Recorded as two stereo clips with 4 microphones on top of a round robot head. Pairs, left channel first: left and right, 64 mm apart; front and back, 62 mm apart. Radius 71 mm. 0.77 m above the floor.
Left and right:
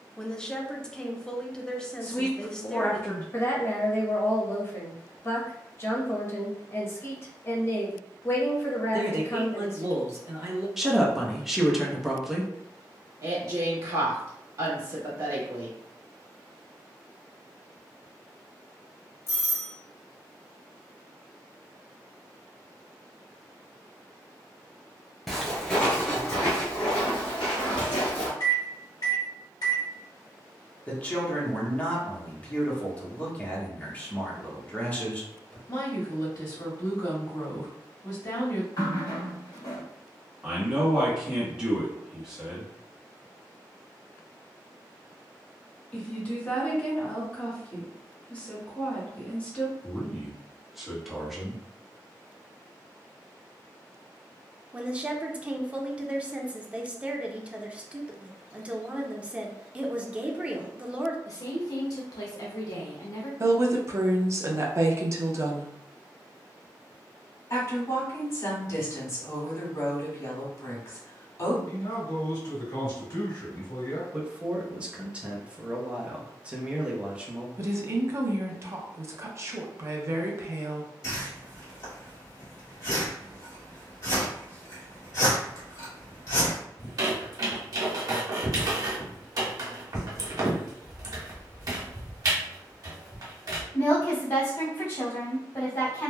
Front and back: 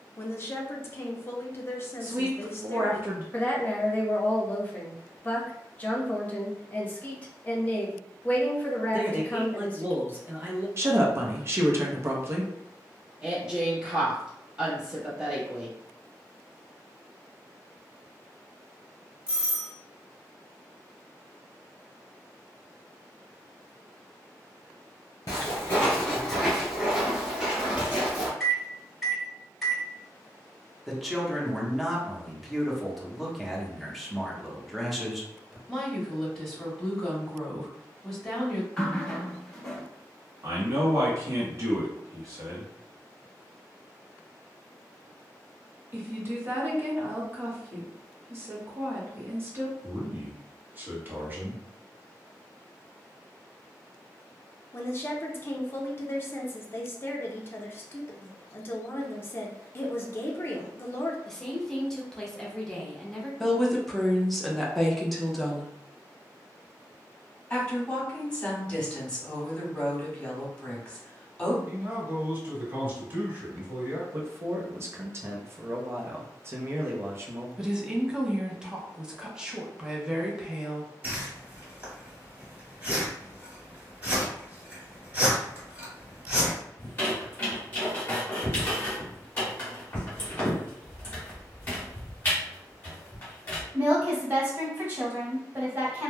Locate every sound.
0.2 s a woman speaking: 15° left, 0.5 m
2.0 s a woman speaking: 135° left, 0.5 m
3.3 s a woman speaking: 55° left, 0.9 m
8.9 s a man speaking: 130° right, 0.9 m
10.8 s a woman speaking: 175° right, 0.7 m
13.2 s a woman speaking: 105° right, 1.4 m
19.3 s a doorbell: 110° left, 2.0 m
25.3 s footsteps: straight ahead, 0.8 m; by 28.3 s 115° left, 1.5 m
28.4 s a microwave: 90° left, 1.5 m
30.9 s a man speaking: 95° left, 1.0 m
35.7 s a woman speaking: 80° left, 1.5 m
38.8 s a running tap: 80° left, 1.3 m
40.4 s a man speaking: 165° right, 0.8 m
45.9 s a woman speaking: 150° left, 1.2 m
49.8 s a man speaking: 175° right, 0.9 m
54.7 s a woman speaking: 30° right, 0.5 m
61.2 s a woman speaking: 80° left, 1.0 m
63.4 s a woman speaking: 90° right, 0.7 m
67.5 s a woman speaking: 70° left, 1.6 m
71.7 s a man speaking: 120° left, 1.7 m
74.1 s a man speaking: 155° right, 0.7 m
77.6 s a woman speaking: 105° right, 0.7 m
81.0 s a whoosh: 120° left, 1.8 m
86.8 s a squeak: 65° right, 1.2 m
93.7 s a woman speaking: 120° left, 1.7 m